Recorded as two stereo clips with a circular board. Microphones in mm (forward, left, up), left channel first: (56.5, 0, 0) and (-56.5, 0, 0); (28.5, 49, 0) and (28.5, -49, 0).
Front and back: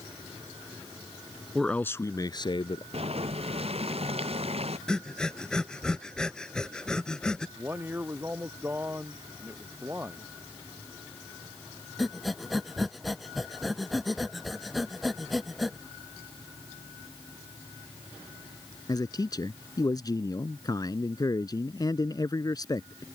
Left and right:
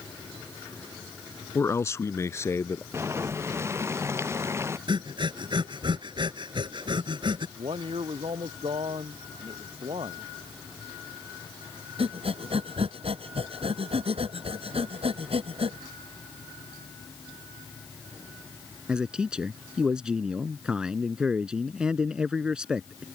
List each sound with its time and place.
1.6 s a man speaking: 90° left; by 2.8 s 30° left
2.9 s boiling: 155° right
4.9 s breathing: 80° right
7.6 s a man speaking: 110° right
12.0 s breathing: 90° right
18.9 s a man speaking: 15° right